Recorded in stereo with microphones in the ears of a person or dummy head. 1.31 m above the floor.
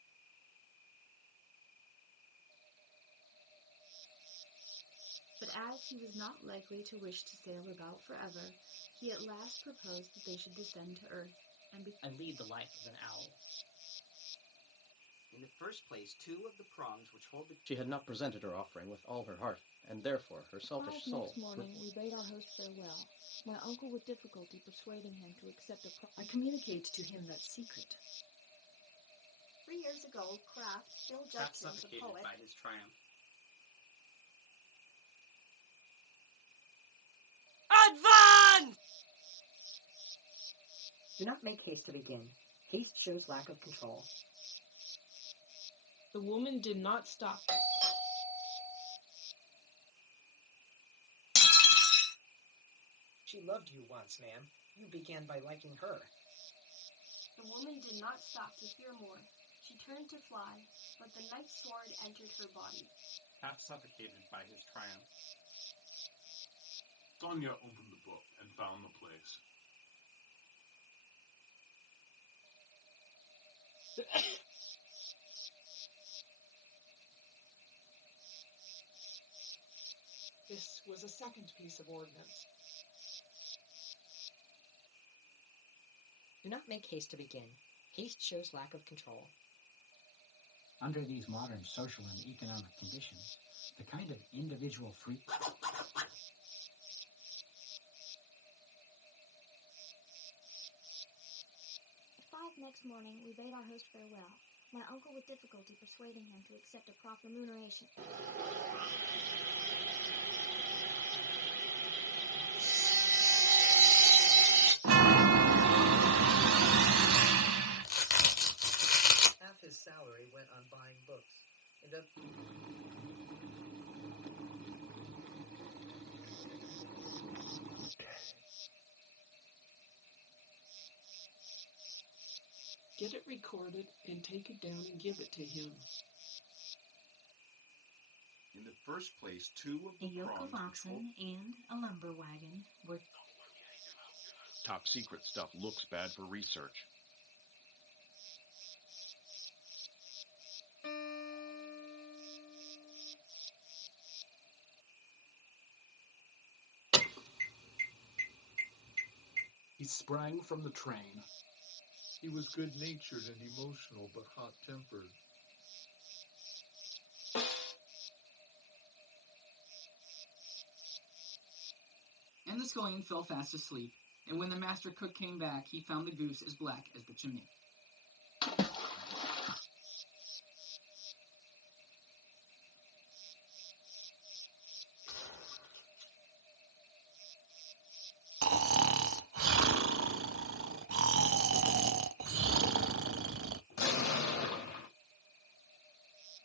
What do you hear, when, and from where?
5.4 s a woman speaking: 65° right (ahead or behind), 1.8 m
12.0 s a man speaking: 70° left (ahead or behind), 1.6 m
15.3 s a man speaking: 70° left (ahead or behind), 1.5 m
17.7 s a man speaking: centre (ahead or behind), 0.8 m
20.6 s a woman speaking: 50° left (ahead or behind), 0.6 m
26.2 s a woman speaking: 55° left (ahead or behind), 0.8 m
29.7 s a woman speaking: 75° left (ahead or behind), 2 m
31.4 s a man speaking: 45° left (ahead or behind), 2.5 m
37.7 s a shout: 75° right (ahead or behind), 0.5 m
41.2 s a man speaking: 15° right (ahead or behind), 1.6 m
46.1 s a woman speaking: 40° left (ahead or behind), 1.1 m
47.5 s a doorbell: 40° right (ahead or behind), 1.5 m
51.4 s dishes clattering: 70° left (ahead or behind), 1.3 m
53.3 s a man speaking: 35° right (ahead or behind), 2.0 m
57.4 s a woman speaking: 80° left, 3.5 m
63.4 s a man speaking: 10° left (ahead or behind), 1.9 m
67.2 s a man speaking: 80° left, 2.5 m
74.0 s a sneeze: 30° left (ahead or behind), 0.5 m
80.5 s a woman speaking: 40° left (ahead or behind), 1.5 m
86.4 s a man speaking: 45° left (ahead or behind), 1.0 m
90.8 s a man speaking: 80° left, 2.5 m
95.3 s a zipper: 70° left (ahead or behind), 1.4 m
102.2 s a woman speaking: 20° left (ahead or behind), 1.2 m
108.0 s sawing: 40° right (ahead or behind), 1.5 m
114.8 s a chime: 80° right, 0.7 m
117.8 s a crack: 40° left (ahead or behind), 0.9 m
119.4 s a man speaking: 15° right (ahead or behind), 2.5 m
122.2 s boiling: 45° right (ahead or behind), 2 m
128.0 s whispering: 10° left (ahead or behind), 0.5 m
133.0 s a woman speaking: 45° left (ahead or behind), 1.5 m
138.5 s a man speaking: 60° right (ahead or behind), 1.8 m
140.0 s a woman speaking: 40° right (ahead or behind), 2 m
143.1 s whispering: 45° left (ahead or behind), 3 m
144.6 s a man speaking: 5° right (ahead or behind), 0.8 m
150.8 s a guitar: 60° left (ahead or behind), 2 m
156.9 s an alarm: 25° right (ahead or behind), 2 m
159.8 s a man speaking: 55° left (ahead or behind), 1.1 m
162.2 s a man speaking: 75° left (ahead or behind), 1.9 m
167.3 s a snare drum: 65° left (ahead or behind), 1.8 m
172.5 s a man speaking: 15° right (ahead or behind), 2.5 m
178.4 s a splash: 30° left (ahead or behind), 1.3 m
185.1 s a gunshot: 75° left (ahead or behind), 3 m
188.4 s snoring: 70° right (ahead or behind), 0.6 m
193.7 s an explosion: 70° left (ahead or behind), 2.5 m